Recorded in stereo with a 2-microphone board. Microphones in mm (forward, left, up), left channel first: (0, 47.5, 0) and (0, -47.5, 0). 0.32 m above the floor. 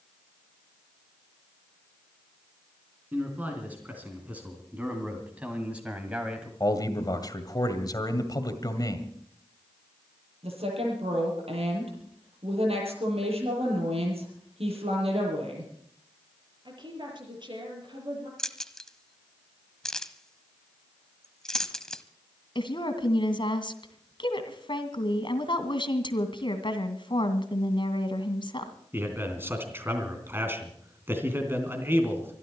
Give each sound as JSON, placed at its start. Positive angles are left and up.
{"t": 3.1, "sound": "a man speaking", "side_deg": -15, "distance_m": 3.5}
{"t": 6.6, "sound": "a man speaking", "side_deg": 40, "distance_m": 2.0}
{"t": 10.4, "sound": "a woman speaking", "side_deg": -85, "distance_m": 8.0}
{"t": 16.6, "sound": "a woman speaking", "side_deg": -50, "distance_m": 7.0}
{"t": 18.4, "sound": "keys jangling", "side_deg": 5, "distance_m": 1.1}
{"t": 22.6, "sound": "a woman speaking", "side_deg": 55, "distance_m": 2.0}
{"t": 28.9, "sound": "a man speaking", "side_deg": -25, "distance_m": 3.0}